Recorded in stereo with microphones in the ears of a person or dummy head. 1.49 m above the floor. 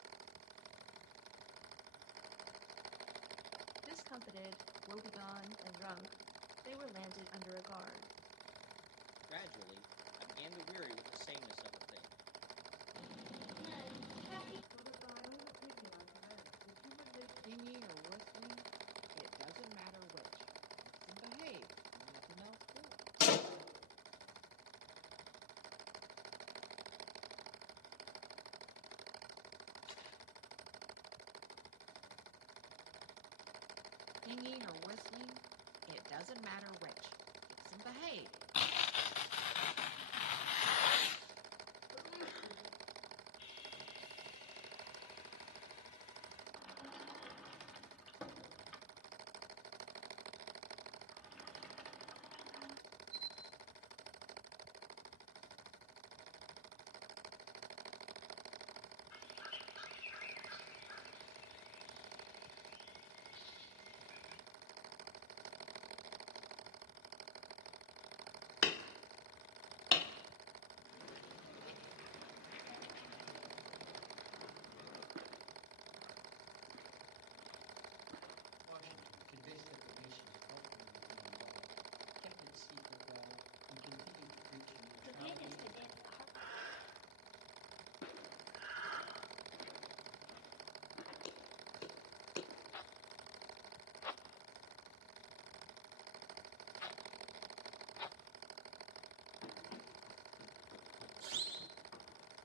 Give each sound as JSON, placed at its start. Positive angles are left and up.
{"t": 3.9, "sound": "a woman speaking", "side_deg": -15, "distance_m": 1.5}
{"t": 9.3, "sound": "a man speaking", "side_deg": 25, "distance_m": 1.3}
{"t": 12.9, "sound": "a child speaking", "side_deg": 5, "distance_m": 1.4}
{"t": 14.7, "sound": "a woman speaking", "side_deg": 60, "distance_m": 3.5}
{"t": 17.4, "sound": "a woman speaking", "side_deg": -50, "distance_m": 0.7}
{"t": 23.2, "sound": "a door slam", "side_deg": 55, "distance_m": 1.8}
{"t": 29.9, "sound": "breaking glass", "side_deg": 30, "distance_m": 8.5}
{"t": 34.2, "sound": "a woman speaking", "side_deg": -75, "distance_m": 1.0}
{"t": 38.5, "sound": "tearing paper", "side_deg": 40, "distance_m": 0.7}
{"t": 41.9, "sound": "a sneeze", "side_deg": 90, "distance_m": 3.5}
{"t": 43.4, "sound": "sawing", "side_deg": 35, "distance_m": 4.0}
{"t": 46.6, "sound": "a sliding door", "side_deg": -5, "distance_m": 1.8}
{"t": 53.1, "sound": "a camera shutter", "side_deg": -90, "distance_m": 2.5}
{"t": 59.1, "sound": "a bird", "side_deg": 10, "distance_m": 3.0}
{"t": 68.6, "sound": "hammering", "side_deg": 20, "distance_m": 2.5}
{"t": 70.8, "sound": "footsteps", "side_deg": 60, "distance_m": 7.5}
{"t": 75.2, "sound": "footsteps", "side_deg": -65, "distance_m": 4.0}
{"t": 78.7, "sound": "a man speaking", "side_deg": -80, "distance_m": 4.0}
{"t": 85.0, "sound": "a woman speaking", "side_deg": 85, "distance_m": 4.5}
{"t": 86.3, "sound": "breathing", "side_deg": -80, "distance_m": 6.0}
{"t": 88.0, "sound": "footsteps", "side_deg": 70, "distance_m": 9.0}
{"t": 91.2, "sound": "a clap", "side_deg": 35, "distance_m": 4.5}
{"t": 92.7, "sound": "a zipper", "side_deg": 10, "distance_m": 0.8}
{"t": 99.4, "sound": "running footsteps", "side_deg": 70, "distance_m": 5.0}
{"t": 101.2, "sound": "a siren", "side_deg": -80, "distance_m": 5.5}